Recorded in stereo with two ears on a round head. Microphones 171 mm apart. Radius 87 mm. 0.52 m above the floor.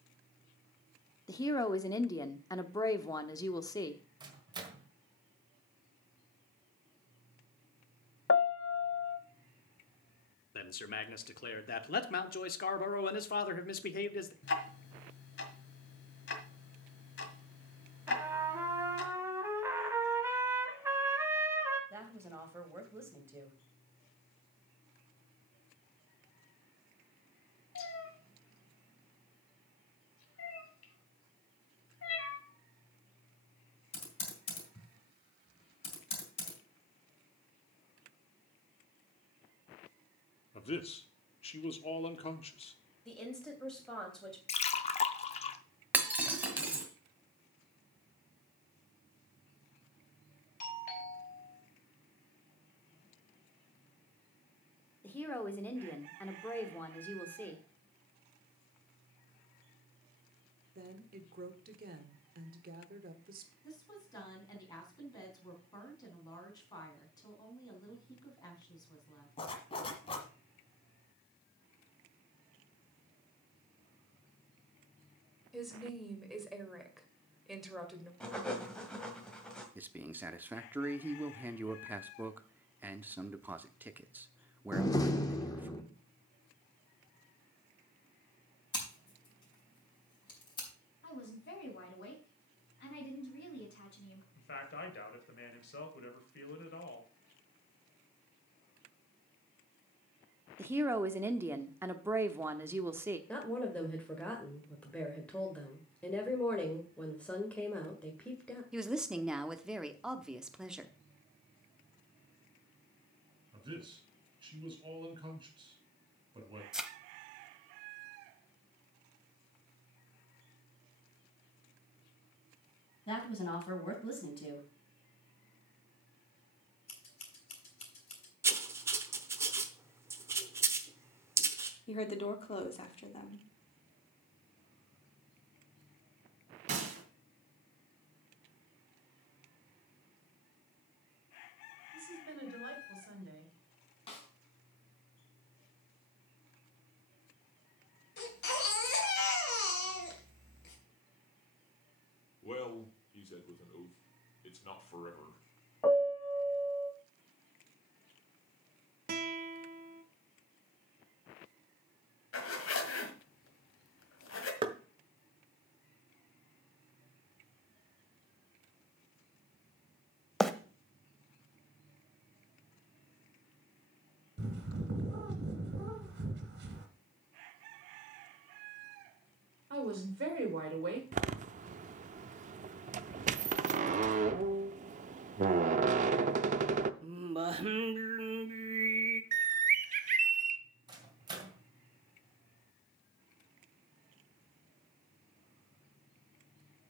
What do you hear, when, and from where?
1.3 s a woman speaking: 20° left (ahead or behind), 0.8 m
4.2 s a microwave: 25° right (ahead or behind), 1.7 m
8.3 s a piano: 75° left (ahead or behind), 0.7 m
10.6 s a man speaking: 50° left (ahead or behind), 0.9 m
14.4 s ticking: 60° left (ahead or behind), 1.7 m
18.1 s a trumpet: 15° right (ahead or behind), 1.2 m
21.9 s a woman speaking: 15° right (ahead or behind), 2.5 m
27.8 s a cat meowing: 80° left, 1.6 m
33.9 s typing on a keyboard: 30° left (ahead or behind), 4 m
40.5 s a man speaking: 30° left (ahead or behind), 1.0 m
43.0 s a woman speaking: 5° left (ahead or behind), 3 m
44.5 s a splash: 35° left (ahead or behind), 0.7 m
45.9 s breaking glass: 10° right (ahead or behind), 1.6 m
50.6 s a doorbell: 40° left (ahead or behind), 3.5 m
55.0 s a woman speaking: 10° left (ahead or behind), 1.6 m
60.8 s a woman speaking: 50° right (ahead or behind), 1.3 m
63.6 s a woman speaking: 20° left (ahead or behind), 4 m
69.4 s a zipper: 30° left (ahead or behind), 1.5 m
75.5 s a woman speaking: centre (ahead or behind), 2.5 m
78.2 s writing: 5° left (ahead or behind), 1.8 m
79.8 s a man speaking: 10° right (ahead or behind), 0.7 m
84.7 s a door slam: 20° left (ahead or behind), 1.1 m
88.7 s scissors: 25° left (ahead or behind), 4.5 m
91.0 s a woman speaking: 50° left (ahead or behind), 3 m
94.3 s a man speaking: 55° left (ahead or behind), 2.5 m
100.6 s a woman speaking: 15° right (ahead or behind), 0.9 m
103.3 s a woman speaking: 5° left (ahead or behind), 1.6 m
108.7 s a woman speaking: 5° right (ahead or behind), 0.8 m
113.5 s a man speaking: 25° right (ahead or behind), 4 m
116.7 s a thud: 5° right (ahead or behind), 0.7 m
123.1 s a woman speaking: 30° left (ahead or behind), 4 m
126.9 s scissors: 35° left (ahead or behind), 4.5 m
128.4 s writing: 15° right (ahead or behind), 0.9 m
131.9 s a woman speaking: 30° left (ahead or behind), 1.4 m
136.7 s a gunshot: 40° right (ahead or behind), 1.7 m
141.9 s a woman speaking: 60° right (ahead or behind), 2 m
144.1 s a snare drum: 30° left (ahead or behind), 3 m
148.2 s a baby crying: 55° left (ahead or behind), 2.5 m
152.4 s a man speaking: 30° left (ahead or behind), 1.9 m
155.8 s a piano: 15° left (ahead or behind), 2 m
159.1 s a guitar: 45° right (ahead or behind), 0.8 m
162.3 s a zipper: 80° left, 1.8 m
164.6 s knocking: 30° right (ahead or behind), 0.9 m
170.4 s a bird: centre (ahead or behind), 0.9 m
174.4 s a bird: 65° right (ahead or behind), 2 m
179.7 s a woman speaking: 55° right (ahead or behind), 2 m
181.1 s a door slam: 40° right (ahead or behind), 0.5 m
187.0 s singing: 30° right (ahead or behind), 0.6 m
189.3 s a bird: 45° right (ahead or behind), 0.7 m
190.9 s a microwave: 25° right (ahead or behind), 2.0 m